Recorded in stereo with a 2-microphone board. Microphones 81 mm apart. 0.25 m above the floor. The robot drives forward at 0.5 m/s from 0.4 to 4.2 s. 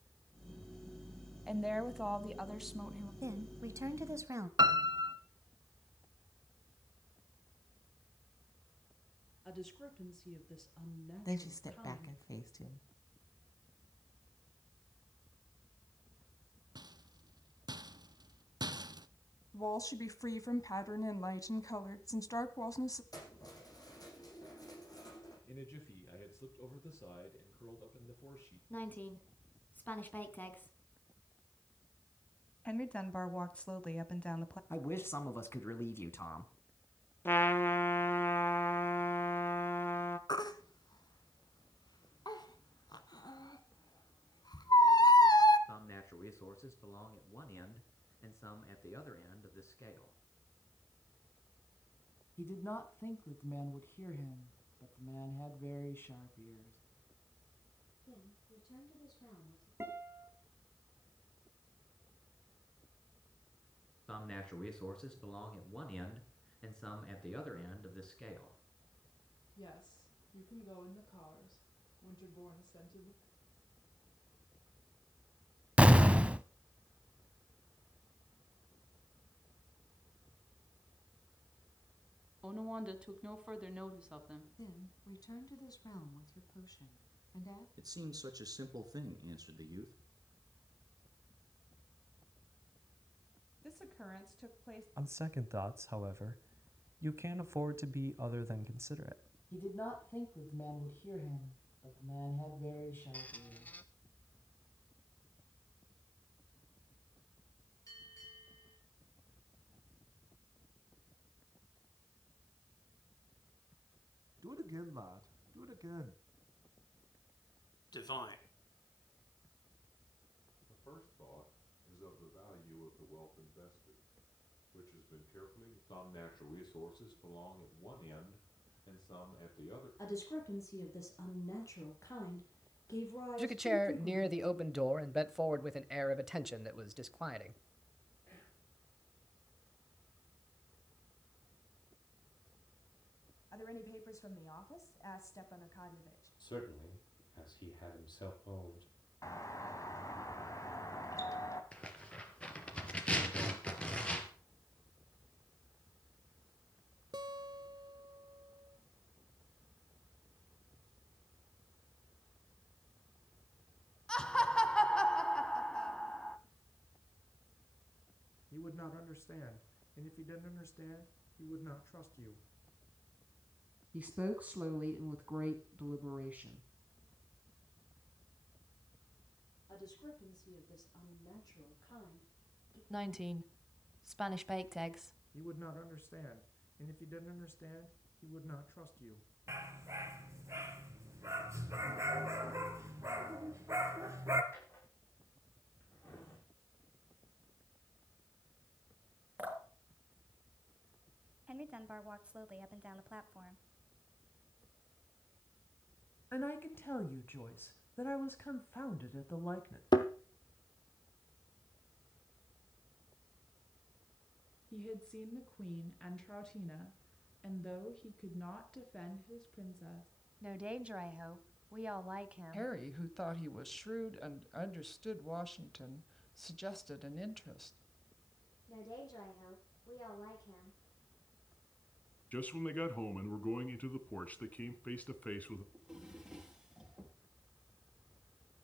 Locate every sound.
1.5 s a woman speaking: 5° right (ahead or behind), 1.2 m
3.2 s a woman speaking: 40° right (ahead or behind), 1.5 m
4.6 s a piano: 65° right (ahead or behind), 1.6 m
9.4 s a woman speaking: 5° left (ahead or behind), 4 m
11.2 s a woman speaking: 50° left (ahead or behind), 1.9 m
16.8 s a rattle: 65° right (ahead or behind), 0.7 m
19.5 s a woman speaking: 50° left (ahead or behind), 1.5 m
23.1 s keys jangling: 55° left (ahead or behind), 6.5 m
25.5 s a man speaking: 40° left (ahead or behind), 4.5 m
28.7 s a woman speaking: 25° left (ahead or behind), 3 m
32.6 s a woman speaking: 15° left (ahead or behind), 1.6 m
34.7 s a man speaking: 35° left (ahead or behind), 2 m
37.2 s a trumpet: 30° left (ahead or behind), 1.0 m
40.3 s a baby crying: 65° left (ahead or behind), 1.5 m
45.7 s a man speaking: 40° left (ahead or behind), 3.5 m
52.4 s a woman speaking: 30° left (ahead or behind), 2.5 m
58.1 s a woman speaking: 55° left (ahead or behind), 8 m
59.8 s a guitar: 35° right (ahead or behind), 2.5 m
64.1 s a man speaking: 10° left (ahead or behind), 4 m
69.6 s a woman speaking: 75° left (ahead or behind), 7 m
75.8 s an explosion: 15° right (ahead or behind), 0.7 m
82.4 s a woman speaking: 15° right (ahead or behind), 2.5 m
84.6 s a woman speaking: 60° left (ahead or behind), 2.5 m
87.8 s a man speaking: 55° right (ahead or behind), 2.5 m
93.6 s a woman speaking: centre (ahead or behind), 1.7 m
95.0 s a man speaking: 35° right (ahead or behind), 1.2 m
99.5 s a woman speaking: 30° left (ahead or behind), 9.5 m
103.1 s a squeak: 20° left (ahead or behind), 0.9 m
107.9 s a bell: 45° left (ahead or behind), 10 m
114.4 s a man speaking: 50° right (ahead or behind), 1.7 m
117.9 s a man speaking: 65° left (ahead or behind), 2.5 m
120.7 s a man speaking: 50° left (ahead or behind), 9 m
125.9 s a man speaking: 75° left (ahead or behind), 8 m
130.0 s a woman speaking: 45° left (ahead or behind), 5.5 m
133.4 s a man speaking: 5° right (ahead or behind), 0.9 m
138.3 s whispering: 30° left (ahead or behind), 6 m
143.5 s a woman speaking: 45° left (ahead or behind), 2.0 m
146.4 s a man speaking: 75° left (ahead or behind), 6.5 m
149.2 s a doorbell: 45° left (ahead or behind), 3 m
151.7 s tearing paper: 15° left (ahead or behind), 3 m
157.1 s a guitar: 65° right (ahead or behind), 0.9 m
164.1 s laughter: 10° left (ahead or behind), 1.4 m
168.5 s a man speaking: 35° left (ahead or behind), 3 m
173.9 s a woman speaking: 20° right (ahead or behind), 1.8 m
179.7 s a woman speaking: 60° left (ahead or behind), 9.5 m
182.9 s a woman speaking: 5° right (ahead or behind), 1.2 m
185.3 s a man speaking: 30° left (ahead or behind), 3 m
189.5 s a dog barking: 40° right (ahead or behind), 2.5 m
194.5 s a drawer: 35° left (ahead or behind), 9.5 m
199.4 s dripping: 20° right (ahead or behind), 3.5 m
201.5 s a woman speaking: 15° right (ahead or behind), 1.5 m
206.3 s a woman speaking: 30° left (ahead or behind), 1.6 m
209.9 s a thud: 75° left (ahead or behind), 1.5 m
214.7 s a woman speaking: 10° left (ahead or behind), 4 m
220.4 s a woman speaking: 15° right (ahead or behind), 1.3 m
222.5 s a woman speaking: 5° left (ahead or behind), 1.5 m
228.7 s a woman speaking: 55° left (ahead or behind), 9 m
232.3 s a man speaking: 20° left (ahead or behind), 2 m
235.7 s a drawer: 5° right (ahead or behind), 4 m